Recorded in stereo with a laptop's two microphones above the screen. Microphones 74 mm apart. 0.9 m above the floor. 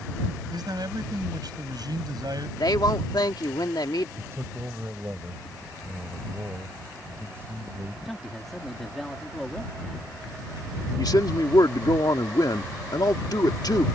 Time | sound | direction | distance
0.5 | a man speaking | 65° right (ahead or behind) | ?
2.6 | a woman speaking | 70° left (ahead or behind) | ?
4.2 | a man speaking | 35° right (ahead or behind) | ?
8.1 | a man speaking | centre (ahead or behind) | ?
11.0 | a man speaking | 65° left (ahead or behind) | ?